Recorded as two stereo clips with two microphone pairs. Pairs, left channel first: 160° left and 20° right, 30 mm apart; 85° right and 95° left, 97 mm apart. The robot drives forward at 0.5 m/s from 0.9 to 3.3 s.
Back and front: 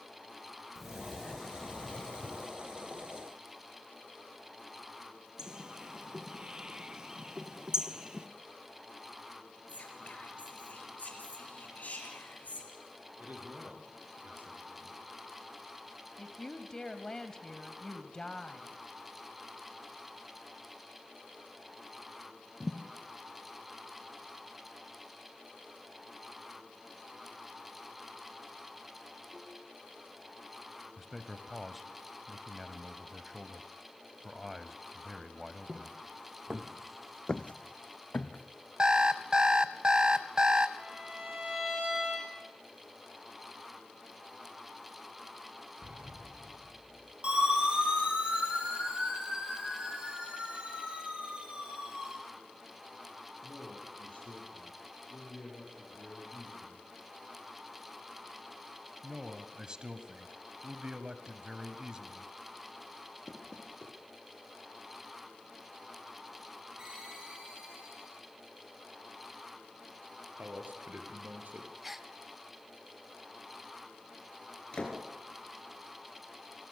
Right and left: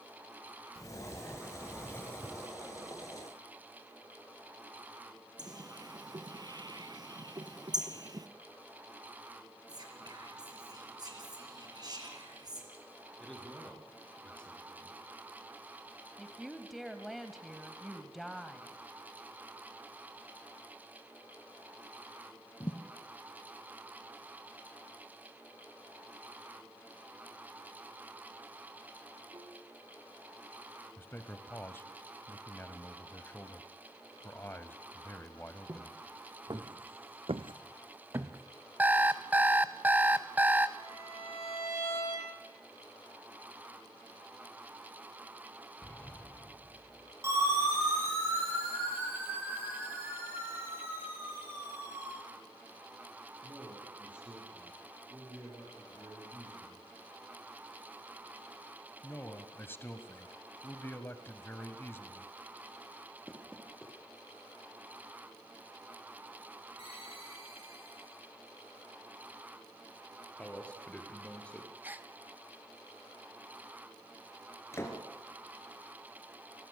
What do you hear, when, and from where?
0.8 s a sliding door: 105° right, 0.5 m; by 2.5 s 160° right, 1.1 m
5.4 s a bird: 45° left, 0.9 m
9.7 s whispering: 135° left, 4.5 m
13.2 s a man speaking: 10° right, 4 m
16.2 s a woman speaking: straight behind, 1.5 m
22.6 s a thud: 130° right, 1.2 m
29.3 s a piano: 55° left, 2.5 m
31.0 s a man speaking: 105° right, 1.0 m
35.7 s footsteps: 35° left, 1.8 m; by 38.4 s 160° left, 1.5 m
38.8 s an alarm clock: 25° left, 0.9 m
40.8 s a violin: 75° right, 8 m
45.8 s a sliding door: 20° right, 1.6 m
47.2 s a siren: 30° left, 8.5 m; by 52.1 s 25° left, 10.5 m
53.4 s a man speaking: 165° left, 6.5 m
59.0 s a man speaking: 45° right, 1.4 m
63.3 s knocking: 175° right, 5 m
66.8 s a ringtone: 75° right, 9 m
70.4 s a man speaking: 10° right, 3.5 m
71.8 s a gasp: 50° left, 0.7 m
74.7 s a door slam: 145° right, 3 m